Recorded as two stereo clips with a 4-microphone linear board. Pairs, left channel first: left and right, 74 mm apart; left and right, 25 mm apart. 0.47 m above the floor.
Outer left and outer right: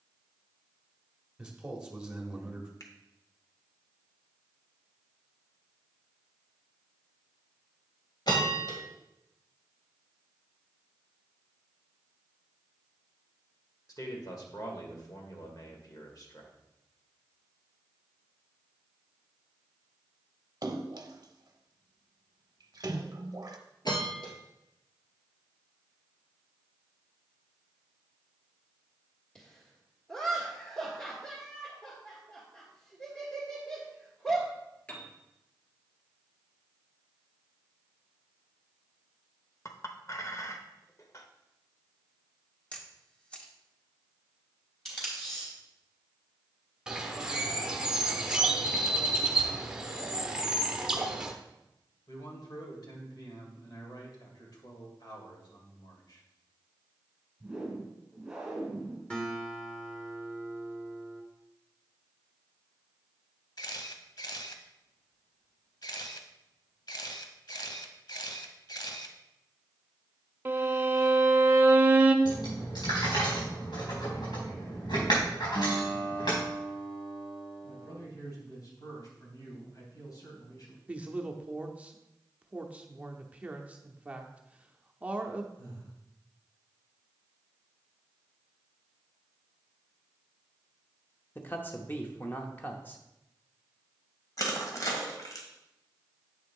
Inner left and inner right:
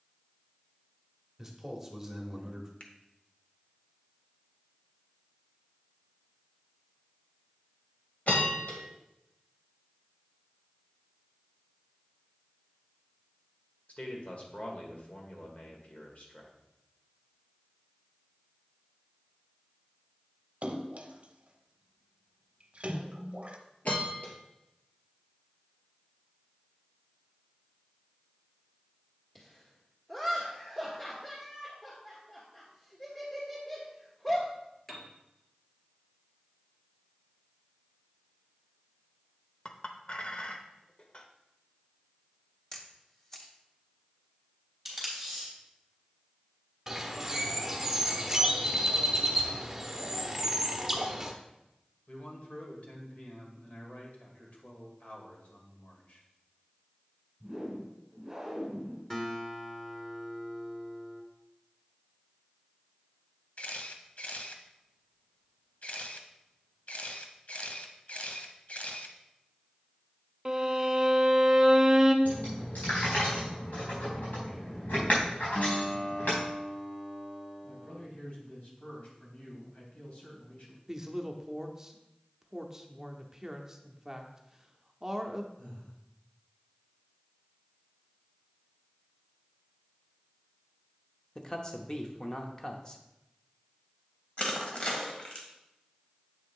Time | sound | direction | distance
1.4 | a man speaking | 10° right (ahead or behind) | 1.3 m
2.8 | a finger snap | 45° left (ahead or behind) | 0.9 m
8.3 | a bell | 70° left (ahead or behind) | 1.9 m
13.9 | a man speaking | 50° left (ahead or behind) | 1.6 m
20.6 | a splash | 55° right (ahead or behind) | 0.8 m
23.9 | a bell | 65° left (ahead or behind) | 2 m
29.4 | laughter | 10° left (ahead or behind) | 1.4 m
34.9 | a piano | 15° left (ahead or behind) | 1.6 m
39.6 | a clink | 45° left (ahead or behind) | 0.7 m
42.7 | a camera shutter | 15° left (ahead or behind) | 1.0 m
44.9 | tape being pulled | 5° left (ahead or behind) | 3 m
46.9 | a bird | 10° right (ahead or behind) | 0.9 m
52.1 | a man speaking | 60° left (ahead or behind) | 2.0 m
57.4 | a whoosh | 10° right (ahead or behind) | 2 m
59.1 | a guitar | 15° left (ahead or behind) | 1.7 m
63.6 | a camera shutter | 60° left (ahead or behind) | 0.7 m
70.5 | a violin | 25° right (ahead or behind) | 0.6 m
72.2 | a dropped coin | 70° left (ahead or behind) | 4 m
75.5 | a guitar | 70° left (ahead or behind) | 2 m
77.6 | a man speaking | 50° left (ahead or behind) | 3 m
80.9 | a man speaking | 20° right (ahead or behind) | 0.7 m
85.6 | breathing | 70° left (ahead or behind) | 4 m
91.3 | a man speaking | 25° left (ahead or behind) | 0.8 m
94.4 | crushing | 45° left (ahead or behind) | 1.4 m